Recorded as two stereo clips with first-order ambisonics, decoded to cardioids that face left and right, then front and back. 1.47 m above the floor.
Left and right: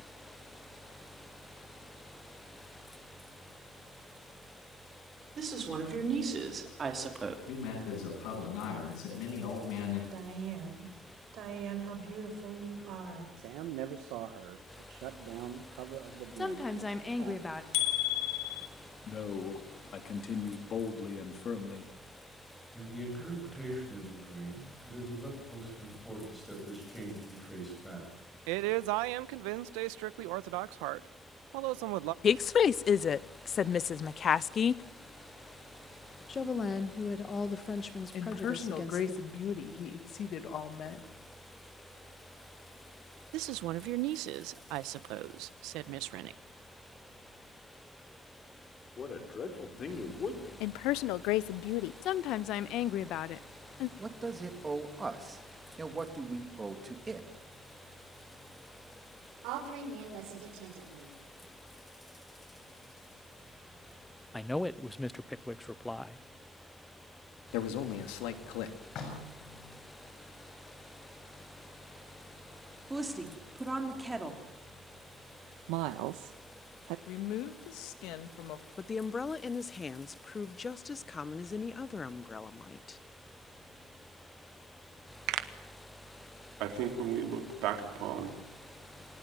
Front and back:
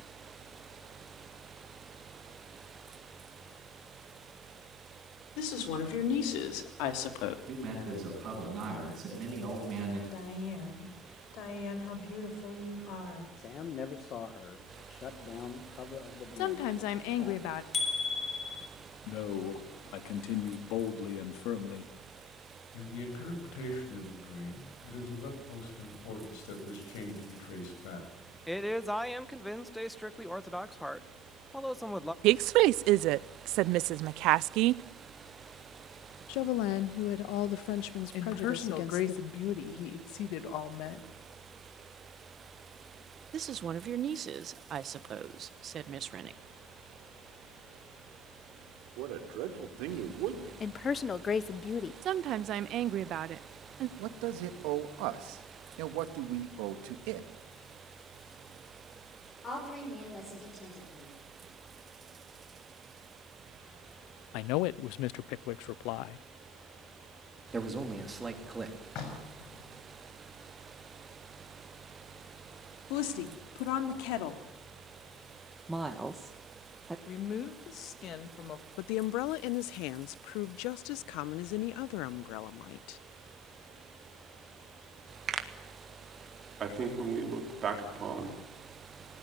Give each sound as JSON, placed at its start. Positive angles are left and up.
{"t": 5.4, "sound": "a woman speaking", "azimuth_deg": -25, "distance_m": 5.5}
{"t": 7.5, "sound": "a man speaking", "azimuth_deg": 115, "distance_m": 10.0}
{"t": 10.1, "sound": "a woman speaking", "azimuth_deg": -45, "distance_m": 6.5}
{"t": 13.4, "sound": "a man speaking", "azimuth_deg": -60, "distance_m": 1.6}
{"t": 16.4, "sound": "a woman speaking", "azimuth_deg": 10, "distance_m": 1.9}
{"t": 17.7, "sound": "a bicycle bell", "azimuth_deg": 70, "distance_m": 3.5}
{"t": 19.1, "sound": "a man speaking", "azimuth_deg": 30, "distance_m": 2.5}
{"t": 22.7, "sound": "a man speaking", "azimuth_deg": 0, "distance_m": 9.0}
{"t": 28.5, "sound": "a man speaking", "azimuth_deg": -90, "distance_m": 0.9}
{"t": 32.2, "sound": "a woman speaking", "azimuth_deg": 155, "distance_m": 0.6}
{"t": 36.3, "sound": "a woman speaking", "azimuth_deg": 20, "distance_m": 1.3}
{"t": 38.1, "sound": "a woman speaking", "azimuth_deg": 35, "distance_m": 2.5}
{"t": 43.3, "sound": "a woman speaking", "azimuth_deg": -120, "distance_m": 0.8}
{"t": 49.0, "sound": "a man speaking", "azimuth_deg": 155, "distance_m": 3.5}
{"t": 50.6, "sound": "a woman speaking", "azimuth_deg": 70, "distance_m": 0.8}
{"t": 52.0, "sound": "a woman speaking", "azimuth_deg": 130, "distance_m": 0.8}
{"t": 54.0, "sound": "a man speaking", "azimuth_deg": -165, "distance_m": 2.5}
{"t": 59.4, "sound": "a woman speaking", "azimuth_deg": -70, "distance_m": 6.0}
{"t": 64.3, "sound": "a man speaking", "azimuth_deg": 5, "distance_m": 0.6}
{"t": 67.5, "sound": "a man speaking", "azimuth_deg": 105, "distance_m": 3.0}
{"t": 69.0, "sound": "knocking", "azimuth_deg": 45, "distance_m": 7.0}
{"t": 72.9, "sound": "a woman speaking", "azimuth_deg": -5, "distance_m": 2.5}
{"t": 75.7, "sound": "a woman speaking", "azimuth_deg": -100, "distance_m": 1.0}
{"t": 77.1, "sound": "a woman speaking", "azimuth_deg": 55, "distance_m": 1.7}
{"t": 78.8, "sound": "a woman speaking", "azimuth_deg": 15, "distance_m": 0.6}
{"t": 85.3, "sound": "a pop", "azimuth_deg": -120, "distance_m": 1.7}
{"t": 86.6, "sound": "a man speaking", "azimuth_deg": -120, "distance_m": 4.0}